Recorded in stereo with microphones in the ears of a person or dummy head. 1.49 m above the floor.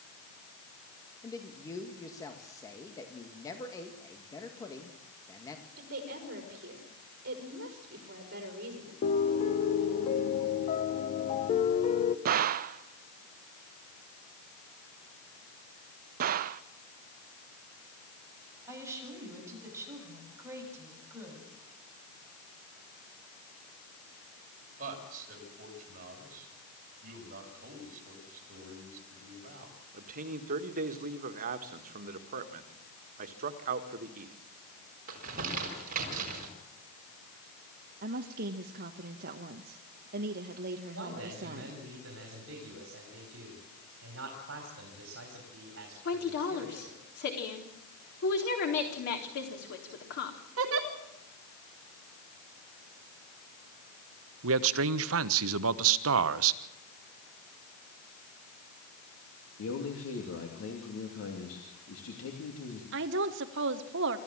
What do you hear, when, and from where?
1.2 s a man speaking: 20° left (ahead or behind), 1.8 m
5.8 s a woman speaking: 55° right (ahead or behind), 5.5 m
9.0 s a piano: 40° left (ahead or behind), 0.8 m
12.2 s a gunshot: 50° right (ahead or behind), 0.5 m
18.7 s a woman speaking: 15° right (ahead or behind), 7 m
24.8 s a man speaking: 45° right (ahead or behind), 6.5 m
29.9 s a man speaking: 45° right (ahead or behind), 1.5 m
35.1 s crumpling: 50° right (ahead or behind), 4 m
38.0 s a woman speaking: 50° right (ahead or behind), 1.1 m
40.9 s a man speaking: 70° right (ahead or behind), 4 m
46.0 s a woman speaking: 60° left (ahead or behind), 3.5 m
50.6 s a giggle: 75° right (ahead or behind), 2.5 m
54.4 s a man speaking: 75° right (ahead or behind), 1.0 m
59.6 s a man speaking: 85° left, 2.5 m
62.9 s a woman speaking: 65° right (ahead or behind), 1.1 m